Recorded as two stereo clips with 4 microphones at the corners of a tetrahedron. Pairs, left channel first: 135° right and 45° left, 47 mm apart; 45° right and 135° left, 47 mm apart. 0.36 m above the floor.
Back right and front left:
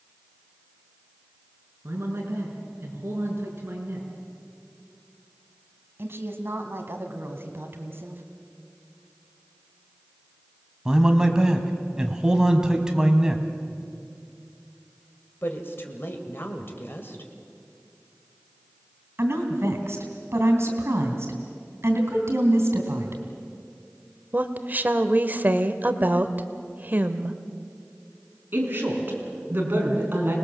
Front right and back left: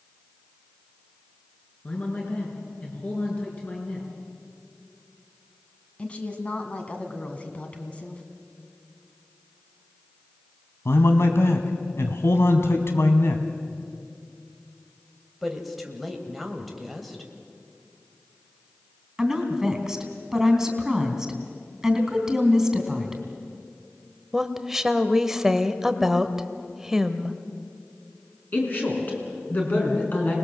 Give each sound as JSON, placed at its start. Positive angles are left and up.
{"t": 1.8, "sound": "a man speaking", "azimuth_deg": 10, "distance_m": 5.0}
{"t": 6.0, "sound": "a woman speaking", "azimuth_deg": 15, "distance_m": 2.0}
{"t": 10.8, "sound": "a man speaking", "azimuth_deg": -30, "distance_m": 2.0}
{"t": 15.4, "sound": "a woman speaking", "azimuth_deg": -140, "distance_m": 1.9}
{"t": 19.2, "sound": "a woman speaking", "azimuth_deg": 55, "distance_m": 3.5}
{"t": 24.3, "sound": "a woman speaking", "azimuth_deg": 55, "distance_m": 1.1}
{"t": 28.5, "sound": "a woman speaking", "azimuth_deg": 0, "distance_m": 4.5}